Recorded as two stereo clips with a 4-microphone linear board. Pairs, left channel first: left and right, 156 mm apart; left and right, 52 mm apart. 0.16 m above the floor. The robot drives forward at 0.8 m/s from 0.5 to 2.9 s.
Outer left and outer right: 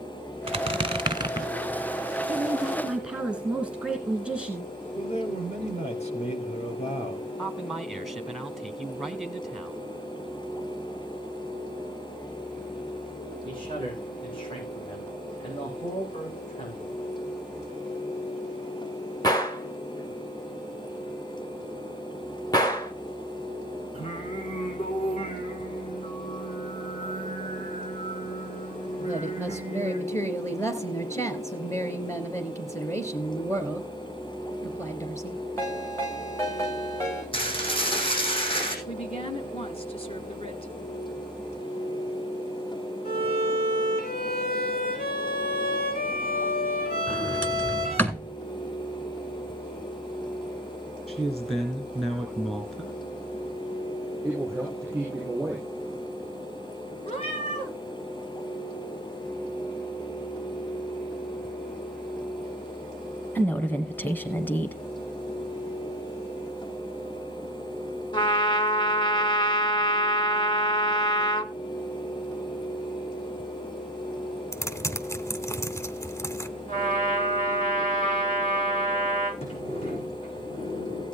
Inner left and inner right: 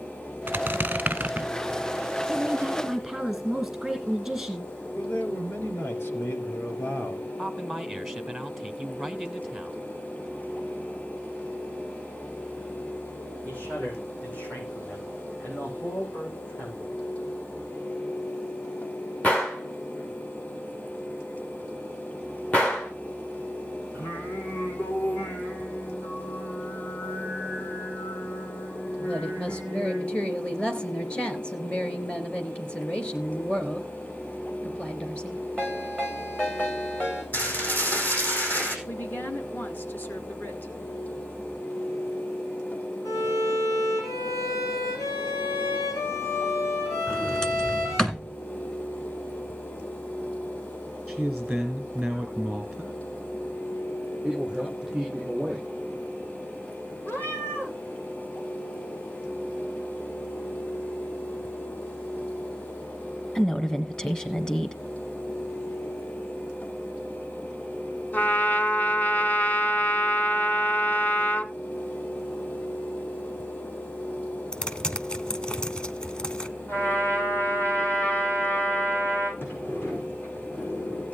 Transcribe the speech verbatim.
Hidden back my palace, most great magician. Well, there were many knights made her a vow. Hop in my airship and I'll take you right into town. He shuddered and shrank from them, and the whole earth trembled. That it must very materially lessen their chance of marrying men of any consideration in the world, replied Darcy. We began at once to serve the writ. She is then now at Malta. It will help to keep him away. A note of invitation, indeed.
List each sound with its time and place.
0.5 s a squeak: 40° right (ahead or behind), 0.8 m; by 1.5 s 25° right (ahead or behind), 1.2 m
2.3 s a woman speaking: 10° right (ahead or behind), 1.5 m; by 4.7 s 5° right (ahead or behind), 1.9 m
5.0 s a man speaking: 45° left (ahead or behind), 3 m
7.4 s a man speaking: centre (ahead or behind), 1.2 m
13.4 s a man speaking: 35° left (ahead or behind), 6.5 m
19.2 s a gunshot: 25° left (ahead or behind), 2.5 m
23.9 s singing: 50° left (ahead or behind), 3.5 m
29.0 s a woman speaking: 20° left (ahead or behind), 3.5 m
35.6 s a ringtone: 20° left (ahead or behind), 8.5 m
37.3 s dishes clattering: 35° left (ahead or behind), 4.5 m
38.9 s a woman speaking: 40° left (ahead or behind), 2 m
43.0 s a violin: 80° left, 4.5 m
47.1 s a sliding door: 10° left (ahead or behind), 1.7 m
51.1 s a man speaking: centre (ahead or behind), 2.5 m
54.2 s a man speaking: 15° right (ahead or behind), 4.5 m
57.0 s a cat meowing: 40° left (ahead or behind), 8 m
63.4 s a woman speaking: 15° left (ahead or behind), 1.2 m
68.1 s a trumpet: 30° left (ahead or behind), 0.9 m
74.5 s typing on a keyboard: 20° left (ahead or behind), 0.8 m
76.7 s a trumpet: 30° left (ahead or behind), 10 m
79.4 s a sliding door: 40° left (ahead or behind), 6 m